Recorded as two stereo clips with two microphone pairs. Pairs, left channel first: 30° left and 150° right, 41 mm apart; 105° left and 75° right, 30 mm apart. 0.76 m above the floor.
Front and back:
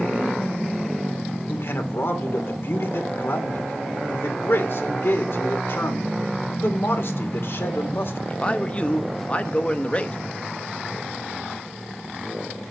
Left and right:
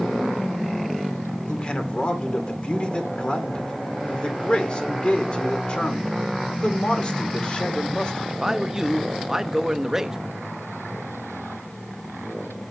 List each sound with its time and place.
1.5 s a man speaking: 50° left, 2 m
8.3 s a man speaking: 5° right, 0.9 m